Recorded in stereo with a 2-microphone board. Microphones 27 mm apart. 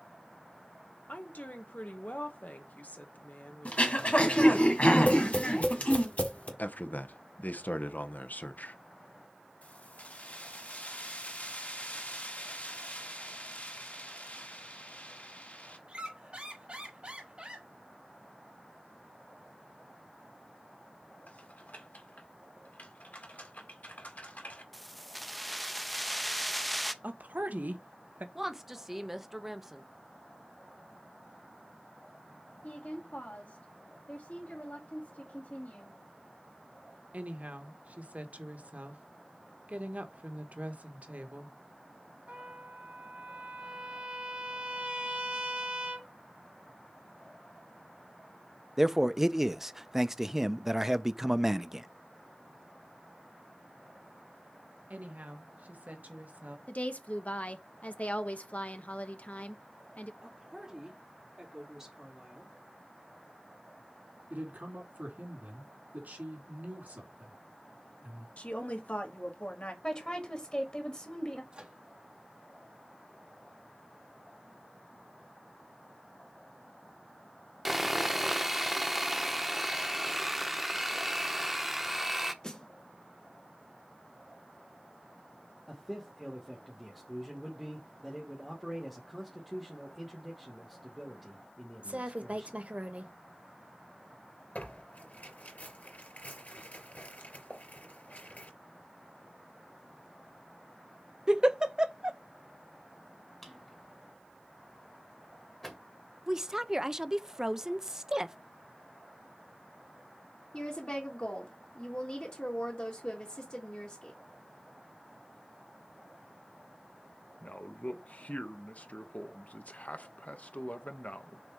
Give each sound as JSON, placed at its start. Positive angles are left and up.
{"t": 1.1, "sound": "a woman speaking", "side_deg": 70, "distance_m": 1.3}
{"t": 3.6, "sound": "throat clearing", "side_deg": 50, "distance_m": 2.0}
{"t": 5.1, "sound": "tapping", "side_deg": 55, "distance_m": 1.5}
{"t": 6.6, "sound": "a man speaking", "side_deg": 80, "distance_m": 0.8}
{"t": 9.6, "sound": "keys jangling", "side_deg": 70, "distance_m": 1.9}
{"t": 15.9, "sound": "a squeak", "side_deg": -45, "distance_m": 3.5}
{"t": 21.3, "sound": "typing on a keyboard", "side_deg": 70, "distance_m": 1.8}
{"t": 24.7, "sound": "keys jangling", "side_deg": 5, "distance_m": 0.6}
{"t": 27.0, "sound": "a woman speaking", "side_deg": -75, "distance_m": 1.0}
{"t": 28.4, "sound": "a woman speaking", "side_deg": -15, "distance_m": 0.9}
{"t": 32.6, "sound": "a woman speaking", "side_deg": 75, "distance_m": 2.0}
{"t": 37.1, "sound": "a woman speaking", "side_deg": -60, "distance_m": 1.1}
{"t": 42.3, "sound": "a trumpet", "side_deg": -50, "distance_m": 3.0}
{"t": 48.8, "sound": "a man speaking", "side_deg": -10, "distance_m": 0.5}
{"t": 54.9, "sound": "a woman speaking", "side_deg": -75, "distance_m": 1.7}
{"t": 56.7, "sound": "a woman speaking", "side_deg": 55, "distance_m": 0.9}
{"t": 60.2, "sound": "a woman speaking", "side_deg": -30, "distance_m": 3.0}
{"t": 64.3, "sound": "a man speaking", "side_deg": -85, "distance_m": 3.0}
{"t": 68.4, "sound": "a woman speaking", "side_deg": 55, "distance_m": 1.9}
{"t": 69.8, "sound": "a woman speaking", "side_deg": 40, "distance_m": 1.7}
{"t": 71.5, "sound": "a microwave", "side_deg": -40, "distance_m": 2.0}
{"t": 77.7, "sound": "sawing", "side_deg": -5, "distance_m": 0.9}
{"t": 82.4, "sound": "a snare drum", "side_deg": 20, "distance_m": 1.2}
{"t": 85.7, "sound": "a man speaking", "side_deg": -5, "distance_m": 1.4}
{"t": 91.8, "sound": "a woman speaking", "side_deg": -50, "distance_m": 1.2}
{"t": 94.5, "sound": "tearing paper", "side_deg": 60, "distance_m": 3.5}
{"t": 97.5, "sound": "a pop", "side_deg": 70, "distance_m": 2.5}
{"t": 101.3, "sound": "a giggle", "side_deg": -25, "distance_m": 0.7}
{"t": 103.4, "sound": "a drawer", "side_deg": 5, "distance_m": 2.0}
{"t": 106.3, "sound": "a woman speaking", "side_deg": -15, "distance_m": 0.5}
{"t": 110.5, "sound": "a woman speaking", "side_deg": 55, "distance_m": 1.6}
{"t": 117.4, "sound": "a man speaking", "side_deg": 55, "distance_m": 1.0}